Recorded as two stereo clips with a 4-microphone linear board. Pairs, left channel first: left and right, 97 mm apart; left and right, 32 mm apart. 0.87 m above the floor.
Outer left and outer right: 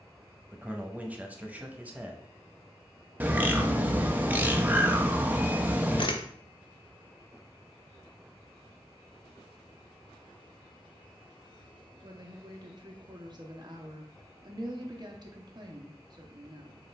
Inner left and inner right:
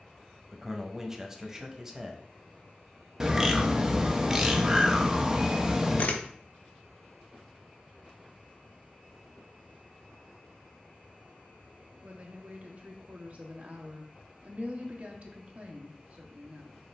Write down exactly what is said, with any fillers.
But Colonel Winchester shook his head. When they had waited three quarters of an hour, Amelia began to complain, certainly enough.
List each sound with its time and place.
0.5 s a man speaking: 15° right (ahead or behind), 0.7 m
3.2 s a bird: 15° right (ahead or behind), 0.5 m
6.0 s a camera shutter: 55° left (ahead or behind), 0.6 m
12.0 s a woman speaking: 45° right (ahead or behind), 0.9 m